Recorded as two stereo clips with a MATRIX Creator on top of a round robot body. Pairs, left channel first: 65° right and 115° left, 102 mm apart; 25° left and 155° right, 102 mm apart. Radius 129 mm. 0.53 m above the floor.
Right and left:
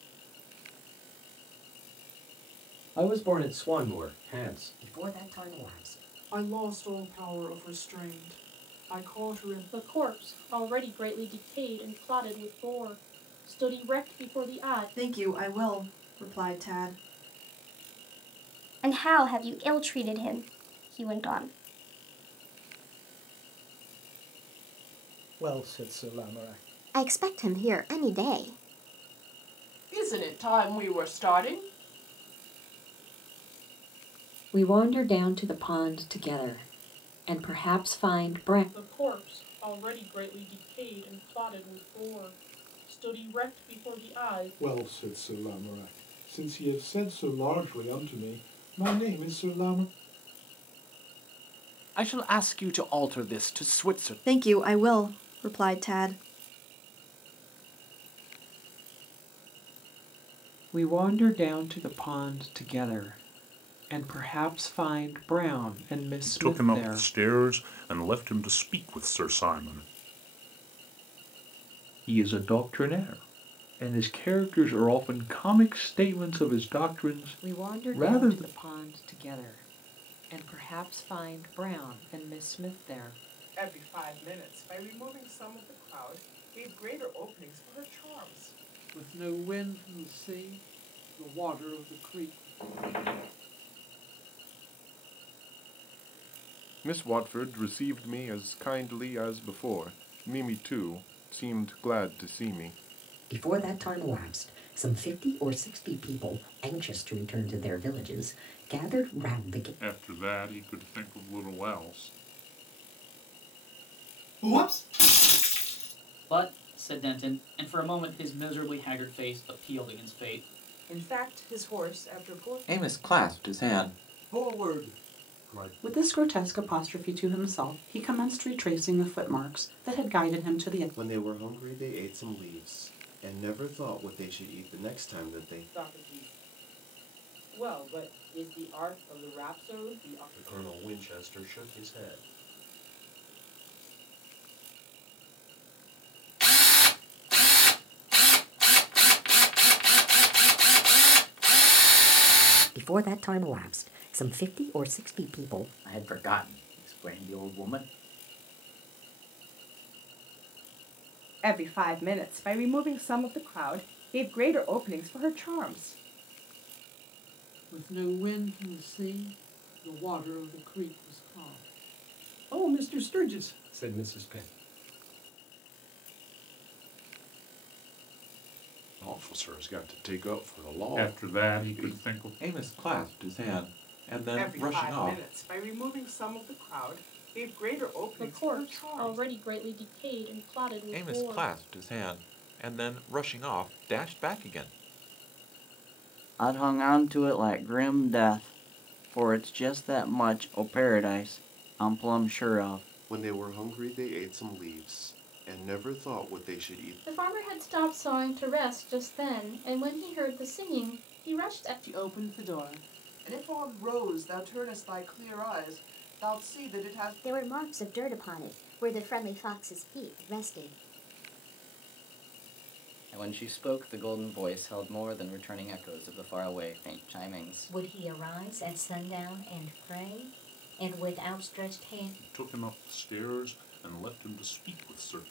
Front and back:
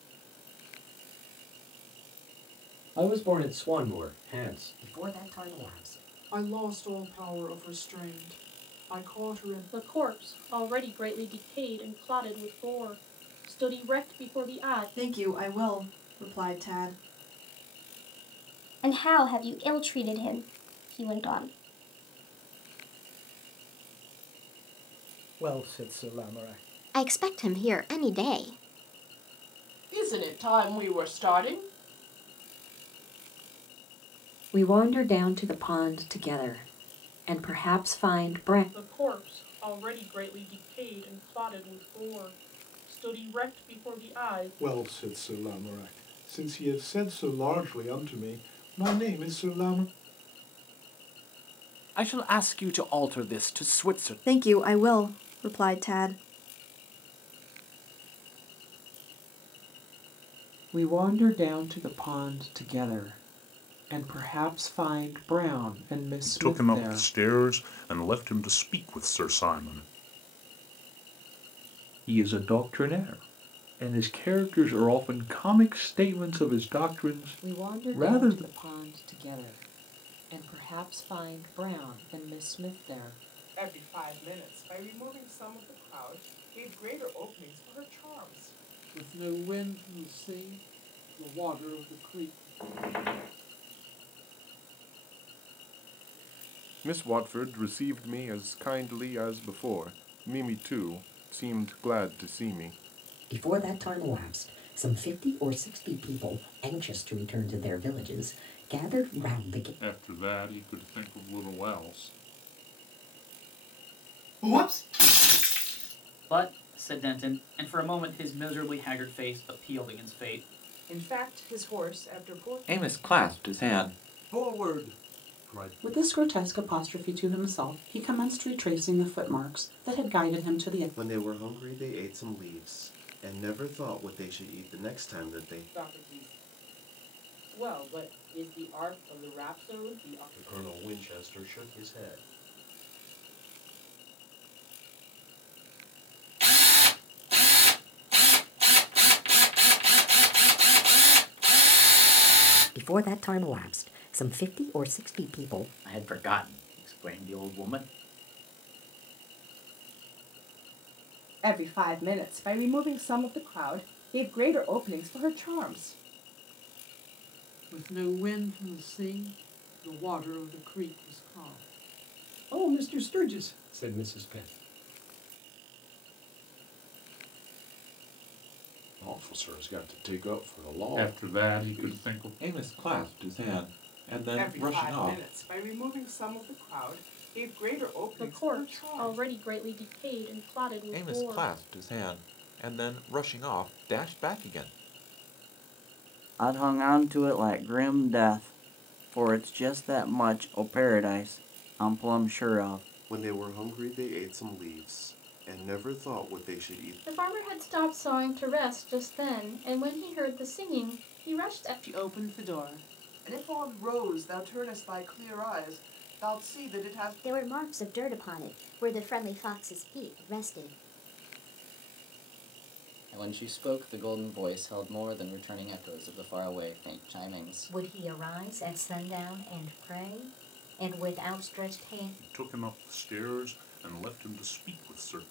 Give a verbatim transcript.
I was born at Swanmoor, Hants. Before that time elapsed, I lost all power of restraint. I caught her in... The corpse, already greatly decayed and clotted with gore, stood erect before the eye. Thank you, I will, replied Tad. And how have you ill-treated him? He went on. Well, said Sir Lamorak. I expect him here any day. Isn't it time we were starting? We wander down to the pond together, and perhaps find Brent. The corpse, already greatly decayed and clotted with gore, stood erect before the eye. Well, said Sir Lamorak, since he hath said so largely unto me, my name is Sir Lamorak. I shall ask you to alter this to Switzerland. Thank you, I will, replied Tad. We wander down to the pond together, and perhaps find Brown and Miss Smith there. Took him up the stairs and left him to speak with Sir Simon. He is a doctrinaire, and his characters are often comic statements of his doctrines. We wander rather down to the pond together, and perhaps find Brown and Miss Smith there. Every five minutes, by removing some of the cloud, gave greater openings for her charms. With no wind from the sea, the water of the creek. Miss Watford received me as kindly as before. Mimi, too, seemed glad to see me. Before that time elapsed, some fifty or sixty people, anxious to return to their villages, gathered round the gate. After that, he could think of little else. Whoops! But, said Denton, and for a moment his miserably haggard face appealed against fate. In fact, his horse, after pulling... Amos clasped his hand. Forward! Cried. With this grotesque apostrophe to himself, he commenced retracing the footmarks that had guided him to the... When they were hungry, they ate some leaves, and never thought what they should eat the next time that they... Socrates. Well, but is the art of the rhapsode the art... The Colonel Winchester shook his head. Before that time elapsed, some fifty or sixty people... I had forgotten, exclaimed the old woman. Every five minutes, by removing some of the crowd, gave greater openings for her charms. With no wind from the sea, the water of the creek was calm. Oh, Mister Sturgis, said Missus Penn. Officer's got to take up for the law. After that, he could think of... Amos clasped his hand, and then Every rushing five off. minutes, by removing some of the crowd, gave greater openings. The corpse, already greatly decayed and clotted with Amos gore. clasped his hand, and then rushing off, dashed back again. I'd hung on to it like grim death, for it's just that much o' paradise I'm plumb sure of. When they were hungry, they ate some leaves, and never thought what they should eat. The farmer had stopped sawing to rest just then, and when he heard the singing, he rushed up. He opened the door. And if on rose thou turnest thy clear eyes, thou'lt see that it has... There were marks of dirt upon it, where the friendly fox's feet rested. And when she spoke, the golden voice held more than returning echoes of the faraway faint chimings. Would he arise at sundown and pray, and with outstretched hand... He took him up the stairs and left him to speak with Sir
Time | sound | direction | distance
3.0 | a man speaking | 140° right | 1.1 m
4.8 | a man speaking | 155° left | 3 m
6.3 | a woman speaking | straight behind | 3 m
9.7 | a woman speaking | 165° left | 2.5 m
15.0 | a woman speaking | 165° right | 3 m
18.8 | a woman speaking | 20° left | 0.9 m
25.4 | a man speaking | 145° left | 1.2 m
26.9 | a woman speaking | 100° left | 0.6 m
29.9 | a woman speaking | 125° right | 2 m
34.5 | a woman speaking | 40° right | 1.3 m
38.7 | a woman speaking | 85° right | 2 m
44.6 | a man speaking | 65° right | 1.6 m
48.8 | a whoosh | 5° right | 1.2 m
52.0 | a man speaking | 15° right | 0.6 m
54.3 | a woman speaking | 5° left | 0.6 m
60.7 | a woman speaking | 145° right | 0.9 m
66.2 | a man speaking | 60° left | 0.7 m
72.1 | a man speaking | 120° right | 0.9 m
77.4 | a woman speaking | 140° right | 1.3 m
83.6 | a woman speaking | 175° left | 3 m
88.9 | a man speaking | 170° right | 1.1 m
92.6 | a squeak | 65° right | 1.5 m
96.8 | a man speaking | 120° right | 0.6 m
103.3 | a man speaking | 165° right | 2.5 m
109.8 | a man speaking | 10° left | 1.2 m
114.4 | breaking glass | 80° right | 1.7 m
116.3 | a man speaking | 50° right | 1.6 m
120.9 | a woman speaking | 170° left | 2.5 m
122.7 | a man speaking | 45° right | 1.2 m
124.3 | a man speaking | 130° left | 1.5 m
125.8 | a woman speaking | 170° right | 1.8 m
131.0 | a man speaking | 145° left | 2.5 m
135.7 | a man speaking | 175° right | 3 m
140.3 | a man speaking | 170° left | 3 m
146.4 | a drill | 155° right | 1.9 m
152.8 | a man speaking | 65° left | 0.6 m
155.8 | a man speaking | 55° right | 1.4 m
161.4 | a woman speaking | 175° right | 0.9 m
167.7 | a man speaking | 60° right | 2.0 m
172.5 | a man speaking | straight behind | 2 m
179.0 | a man speaking | 165° right | 1.5 m
180.9 | a man speaking | 125° right | 1.2 m
182.4 | a man speaking | 160° right | 1.2 m
184.4 | a woman speaking | 170° right | 2.5 m
188.2 | a woman speaking | 150° left | 1.3 m
190.9 | a man speaking | 10° left | 0.8 m
196.4 | a man speaking | 130° right | 0.6 m
203.1 | a man speaking | straight behind | 1.1 m
207.1 | a woman speaking | 155° left | 1.6 m
211.8 | a woman speaking | 55° right | 1.5 m
213.2 | a woman speaking | 155° left | 2.5 m
217.2 | a woman speaking | 20° right | 1.1 m
223.1 | a man speaking | 140° right | 1.1 m
227.7 | a woman speaking | 100° right | 1.8 m
232.2 | a man speaking | 100° right | 1.2 m